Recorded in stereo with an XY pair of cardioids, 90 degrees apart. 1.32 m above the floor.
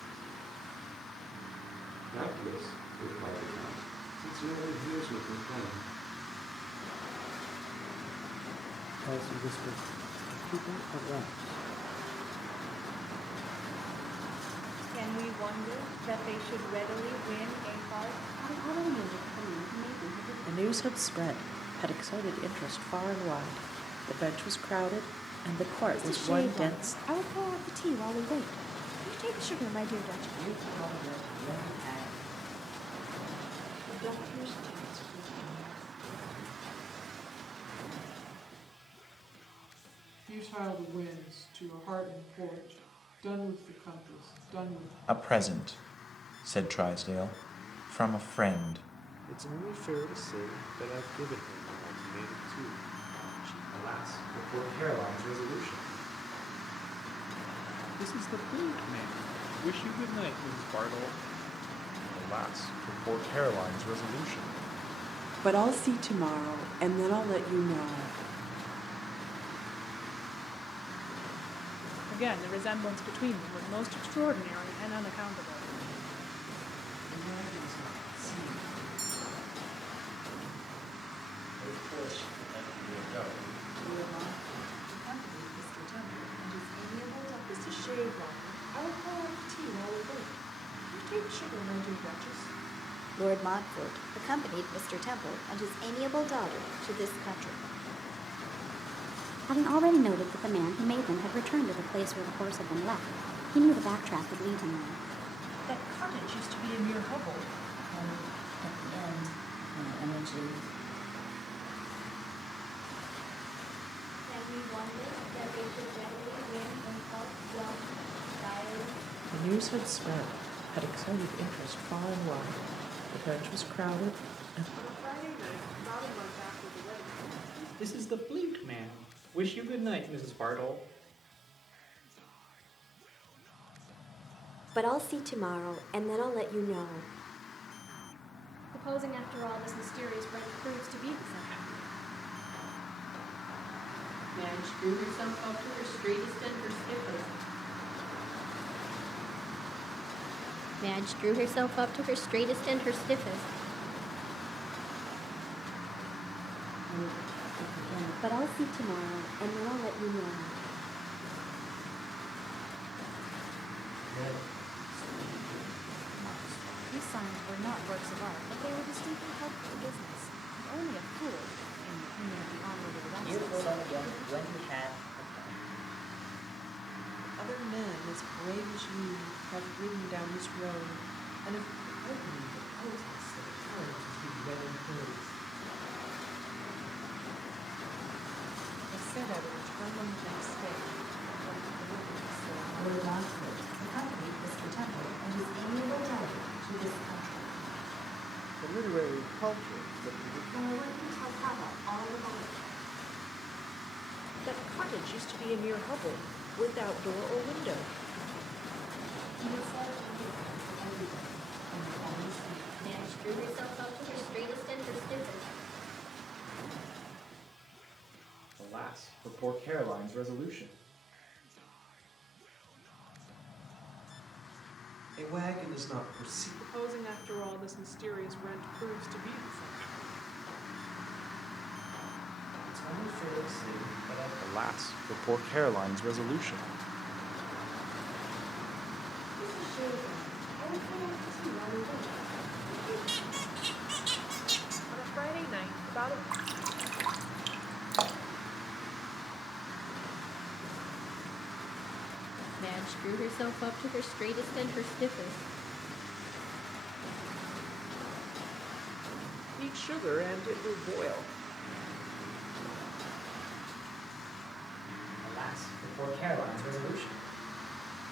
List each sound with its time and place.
2.1 s a man speaking: 55° right, 3.5 m
9.0 s a man speaking: 45° left, 0.6 m
14.9 s a woman speaking: 50° right, 1.8 m
18.4 s a woman speaking: 55° right, 1.3 m
20.5 s a woman speaking: 30° right, 0.8 m
25.9 s a woman speaking: 5° left, 0.5 m
30.4 s a man speaking: 40° right, 1.7 m
33.9 s a woman speaking: 60° right, 4 m
40.3 s a woman speaking: 55° right, 3 m
45.1 s a man speaking: 10° left, 0.9 m
49.3 s a man speaking: 30° right, 1.0 m
53.7 s a man speaking: 60° right, 4 m
58.0 s a man speaking: 60° left, 0.6 m
62.1 s a man speaking: 10° left, 0.9 m
65.4 s a woman speaking: 40° right, 0.8 m
72.1 s a woman speaking: 50° left, 0.6 m
77.1 s a man speaking: 65° right, 3.5 m
79.0 s a bell: 70° right, 2.5 m
81.6 s a man speaking: 60° right, 3 m
83.8 s a woman speaking: 70° right, 2.5 m
87.5 s a woman speaking: 55° right, 2 m
93.2 s a woman speaking: 10° right, 0.8 m
99.5 s a woman speaking: 30° right, 0.8 m
105.7 s a woman speaking: 40° right, 1.6 m
107.9 s a woman speaking: 55° right, 2.5 m
114.3 s a woman speaking: 60° right, 2.5 m
119.3 s a woman speaking: 70° right, 0.7 m
124.8 s a woman speaking: 50° right, 1.5 m
127.8 s a man speaking: 60° right, 1.9 m
134.8 s a woman speaking: 5° right, 0.8 m
138.7 s a woman speaking: 70° right, 1.7 m
144.3 s a woman speaking: 70° right, 2.5 m
150.8 s a woman speaking: 35° right, 0.6 m
156.9 s a woman speaking: 60° right, 5 m
158.2 s a woman speaking: 20° right, 0.7 m
164.1 s a man speaking: 65° right, 5 m
166.9 s a woman speaking: 40° right, 0.8 m
173.2 s a man speaking: 50° right, 1.9 m
177.4 s a woman speaking: 35° right, 1.3 m
182.0 s a woman speaking: 70° right, 4.5 m
188.9 s a woman speaking: 45° right, 1.6 m
192.8 s a woman speaking: 65° right, 4 m
198.6 s a man speaking: 55° right, 0.6 m
200.5 s a woman speaking: 60° right, 5 m
204.4 s a woman speaking: 30° left, 0.8 m
209.4 s a woman speaking: 65° right, 4 m
212.8 s a woman speaking: 65° right, 3 m
218.6 s a man speaking: 70° right, 1.2 m
225.2 s a man speaking: 60° right, 3 m
226.6 s a woman speaking: 50° right, 1.4 m
232.6 s a man speaking: 65° right, 3.5 m
234.4 s a man speaking: 30° right, 0.5 m
239.4 s a woman speaking: 55° right, 2 m
243.1 s a squeak: 40° right, 1.1 m
244.9 s a woman speaking: straight ahead, 0.9 m
246.3 s dripping: 70° right, 0.7 m
252.6 s a woman speaking: 60° left, 0.5 m
259.6 s a woman speaking: 30° right, 1.1 m
265.2 s a man speaking: 70° right, 4 m